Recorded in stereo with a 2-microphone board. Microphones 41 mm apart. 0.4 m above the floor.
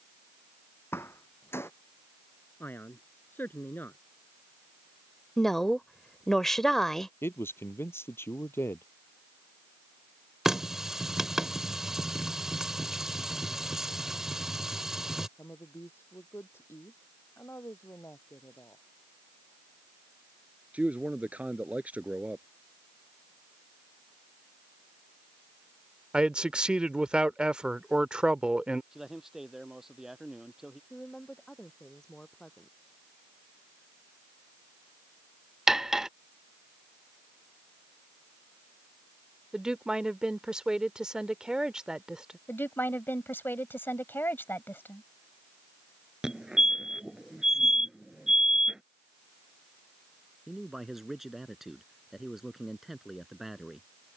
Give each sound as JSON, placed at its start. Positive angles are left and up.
{"t": 0.9, "sound": "a door slam", "side_deg": 80}
{"t": 2.6, "sound": "a man speaking", "side_deg": 55}
{"t": 5.4, "sound": "a woman speaking", "side_deg": 10}
{"t": 7.2, "sound": "a man speaking", "side_deg": 75}
{"t": 10.4, "sound": "a running tap", "side_deg": -10}
{"t": 15.4, "sound": "a woman speaking", "side_deg": 80}
{"t": 20.7, "sound": "a man speaking", "side_deg": -35}
{"t": 26.1, "sound": "a man speaking", "side_deg": -25}
{"t": 28.9, "sound": "a man speaking", "side_deg": -10}
{"t": 30.9, "sound": "a woman speaking", "side_deg": 15}
{"t": 35.7, "sound": "cutlery clinking", "side_deg": -10}
{"t": 39.5, "sound": "a woman speaking", "side_deg": -20}
{"t": 42.5, "sound": "a woman speaking", "side_deg": 60}
{"t": 46.2, "sound": "a fire alarm", "side_deg": -15}
{"t": 50.5, "sound": "a man speaking", "side_deg": -5}